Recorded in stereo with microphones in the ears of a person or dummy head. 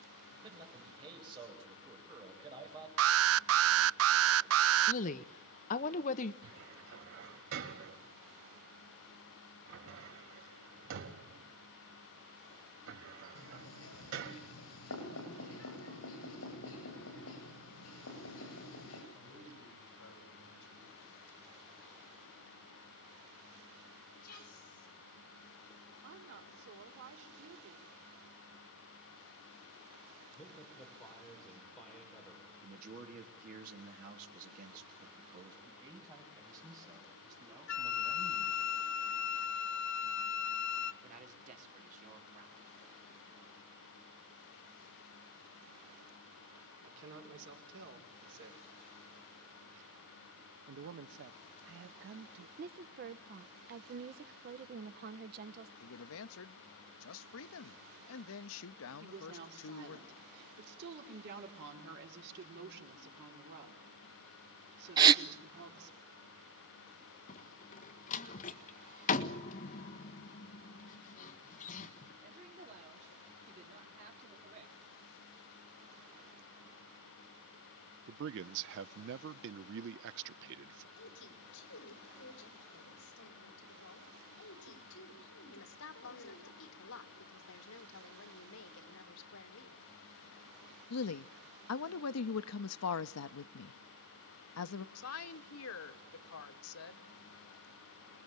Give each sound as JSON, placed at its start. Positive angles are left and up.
{"t": 0.3, "sound": "a man speaking", "side_deg": -20, "distance_m": 9.0}
{"t": 3.0, "sound": "an alarm", "side_deg": -70, "distance_m": 0.5}
{"t": 4.9, "sound": "a woman speaking", "side_deg": 50, "distance_m": 1.1}
{"t": 6.4, "sound": "a cupboard door", "side_deg": -75, "distance_m": 4.0}
{"t": 13.3, "sound": "knocking", "side_deg": 80, "distance_m": 10.0}
{"t": 19.1, "sound": "a man speaking", "side_deg": 70, "distance_m": 9.5}
{"t": 24.2, "sound": "a woman speaking", "side_deg": 55, "distance_m": 9.5}
{"t": 26.0, "sound": "a woman speaking", "side_deg": -75, "distance_m": 3.5}
{"t": 30.3, "sound": "a man speaking", "side_deg": 10, "distance_m": 6.0}
{"t": 32.6, "sound": "a man speaking", "side_deg": -40, "distance_m": 3.5}
{"t": 35.6, "sound": "a man speaking", "side_deg": -15, "distance_m": 9.0}
{"t": 37.7, "sound": "a flute", "side_deg": 55, "distance_m": 0.9}
{"t": 41.0, "sound": "a man speaking", "side_deg": -40, "distance_m": 4.5}
{"t": 46.8, "sound": "a man speaking", "side_deg": -65, "distance_m": 5.0}
{"t": 50.7, "sound": "a man speaking", "side_deg": -65, "distance_m": 1.0}
{"t": 52.6, "sound": "a woman speaking", "side_deg": -50, "distance_m": 1.2}
{"t": 55.8, "sound": "a man speaking", "side_deg": 75, "distance_m": 0.8}
{"t": 59.0, "sound": "a woman speaking", "side_deg": -55, "distance_m": 5.0}
{"t": 65.0, "sound": "a gasp", "side_deg": -20, "distance_m": 0.9}
{"t": 67.3, "sound": "a door slam", "side_deg": 45, "distance_m": 1.6}
{"t": 72.2, "sound": "a woman speaking", "side_deg": -35, "distance_m": 4.0}
{"t": 78.1, "sound": "a man speaking", "side_deg": -60, "distance_m": 0.7}
{"t": 81.0, "sound": "a woman speaking", "side_deg": 75, "distance_m": 5.5}
{"t": 85.5, "sound": "a woman speaking", "side_deg": 80, "distance_m": 2.5}
{"t": 90.9, "sound": "a woman speaking", "side_deg": 80, "distance_m": 0.7}
{"t": 95.0, "sound": "a woman speaking", "side_deg": 80, "distance_m": 1.4}